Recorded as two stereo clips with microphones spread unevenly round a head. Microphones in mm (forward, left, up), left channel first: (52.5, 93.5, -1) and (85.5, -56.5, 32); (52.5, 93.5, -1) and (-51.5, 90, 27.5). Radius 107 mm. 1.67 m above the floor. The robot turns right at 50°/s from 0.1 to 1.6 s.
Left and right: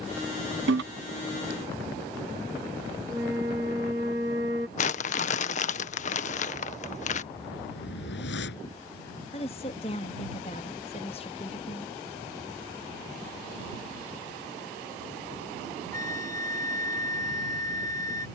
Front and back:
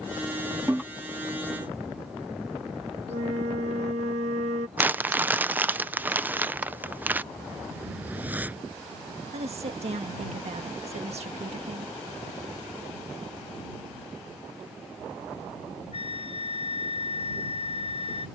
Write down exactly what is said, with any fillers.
Let us sit down and think about it, said Mister Peterkin.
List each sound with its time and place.
0.7 s a toilet flushing: 100° right; by 0.8 s 90° right
3.1 s a flute: 150° right
4.8 s crumpling: 145° left
7.3 s a whoosh: 110° left
9.3 s a woman speaking: 165° left
15.9 s a flute: 30° left